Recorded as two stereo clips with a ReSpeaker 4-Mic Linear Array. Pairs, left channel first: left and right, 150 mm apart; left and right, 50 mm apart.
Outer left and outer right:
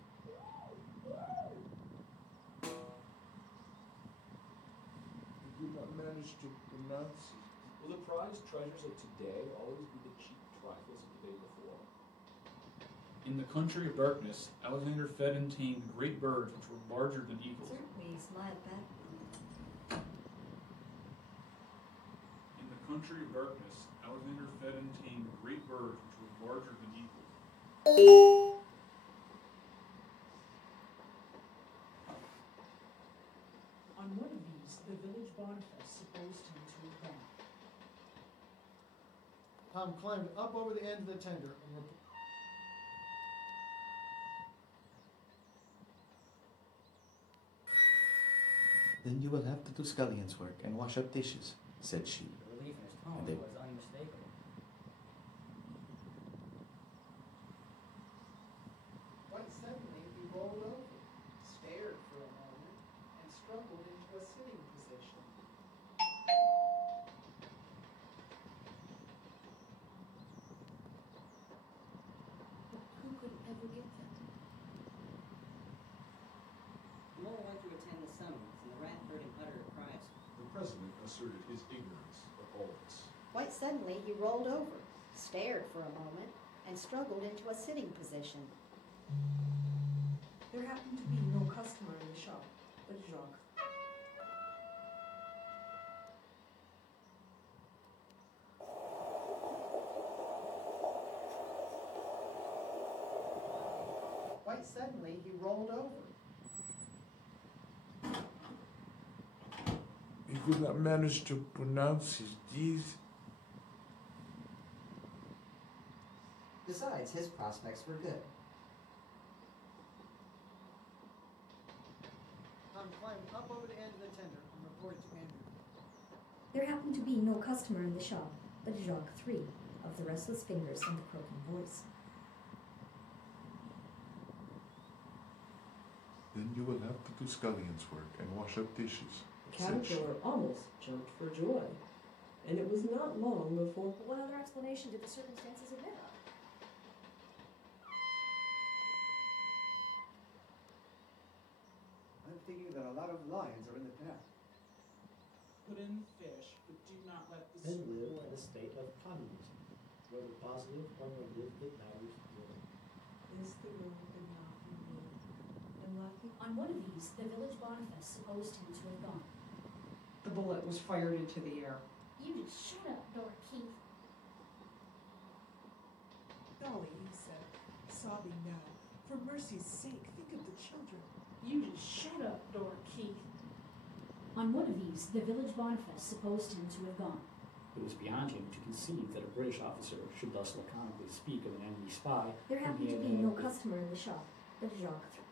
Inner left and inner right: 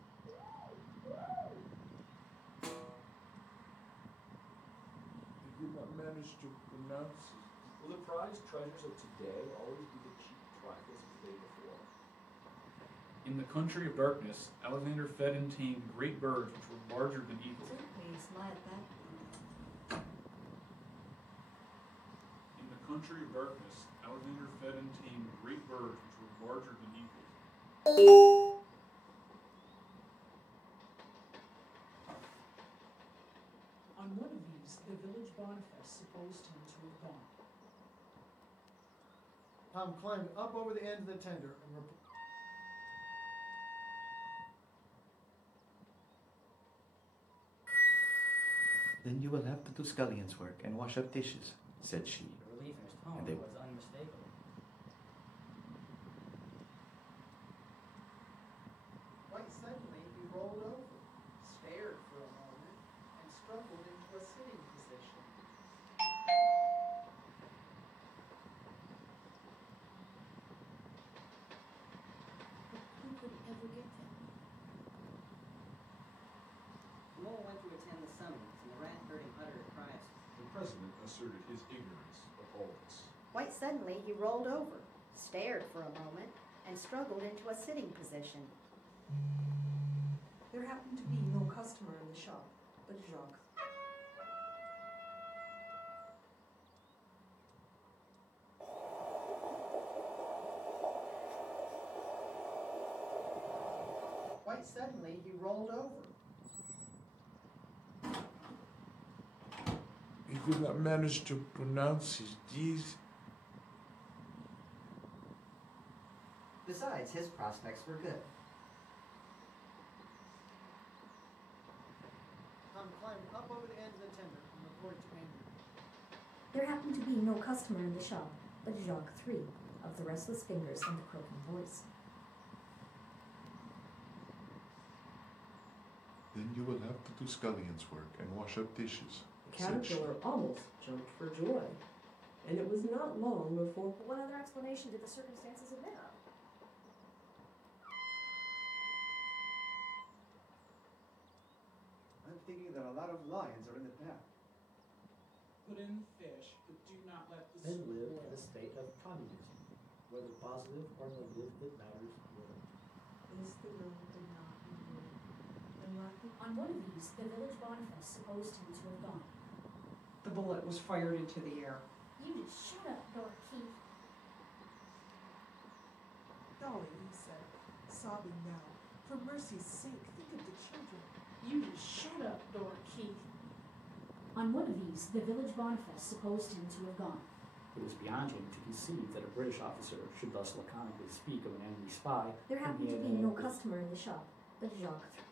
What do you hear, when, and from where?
0.3 s a bird: 40° right (ahead or behind), 2 m
2.6 s a snare drum: 10° left (ahead or behind), 0.6 m
5.4 s a man speaking: 30° left (ahead or behind), 0.5 m
7.8 s a man speaking: 60° left (ahead or behind), 1.1 m
13.2 s a man speaking: 35° right (ahead or behind), 1.0 m
17.6 s a woman speaking: 40° right (ahead or behind), 3 m
19.0 s a sliding door: 30° right (ahead or behind), 2.5 m
22.6 s a man speaking: 15° right (ahead or behind), 1.9 m
27.9 s an alarm: 75° left (ahead or behind), 0.8 m
31.9 s a drawer: 50° right (ahead or behind), 2.5 m
34.0 s a woman speaking: 10° left (ahead or behind), 1.7 m
39.7 s a man speaking: 35° left (ahead or behind), 1.0 m
42.0 s a trumpet: 40° left (ahead or behind), 1.5 m
47.7 s a flute: 40° left (ahead or behind), 0.8 m
49.0 s a man speaking: 30° left (ahead or behind), 0.5 m
52.4 s a man speaking: 15° right (ahead or behind), 0.9 m
59.3 s a woman speaking: 45° right (ahead or behind), 2.5 m
66.0 s a doorbell: 40° right (ahead or behind), 3 m
72.7 s a man speaking: 5° right (ahead or behind), 2.0 m
77.2 s a man speaking: 60° right (ahead or behind), 2 m
80.3 s a man speaking: 30° right (ahead or behind), 3 m
83.3 s a woman speaking: 40° right (ahead or behind), 0.7 m
88.9 s a phone buzzing: 55° left (ahead or behind), 1.7 m
90.5 s a woman speaking: 10° right (ahead or behind), 2 m
93.6 s a trumpet: 55° right (ahead or behind), 2.5 m
98.6 s boiling: 15° right (ahead or behind), 0.9 m
104.5 s a woman speaking: 15° right (ahead or behind), 2.5 m
106.4 s a squeak: 65° right (ahead or behind), 0.5 m
108.0 s a door slam: 5° left (ahead or behind), 1.8 m
110.3 s a man speaking: 15° left (ahead or behind), 0.6 m
116.7 s a man speaking: 30° right (ahead or behind), 3 m
122.7 s a man speaking: 5° right (ahead or behind), 0.7 m
126.5 s a woman speaking: 70° left (ahead or behind), 0.9 m
130.8 s a splash: 35° right (ahead or behind), 3 m
136.3 s a man speaking: 15° left (ahead or behind), 0.7 m
139.4 s a woman speaking: 45° left (ahead or behind), 1.0 m
144.0 s a woman speaking: 70° left (ahead or behind), 1.1 m
147.8 s a trumpet: 40° left (ahead or behind), 1.5 m
152.2 s a man speaking: 25° right (ahead or behind), 2 m
155.7 s a woman speaking: 25° right (ahead or behind), 2.5 m
157.6 s a man speaking: 55° right (ahead or behind), 1.2 m
163.3 s a woman speaking: 45° right (ahead or behind), 1.7 m
166.4 s a woman speaking: 40° right (ahead or behind), 3 m
170.2 s a woman speaking: 10° right (ahead or behind), 2.5 m
172.2 s a woman speaking: 80° right, 0.9 m
176.6 s a woman speaking: 65° left (ahead or behind), 0.8 m
181.4 s a woman speaking: 10° right (ahead or behind), 2 m
184.3 s a woman speaking: 60° right (ahead or behind), 1.6 m
187.8 s a man speaking: 60° right (ahead or behind), 1.0 m
192.5 s a woman speaking: 55° right (ahead or behind), 2.5 m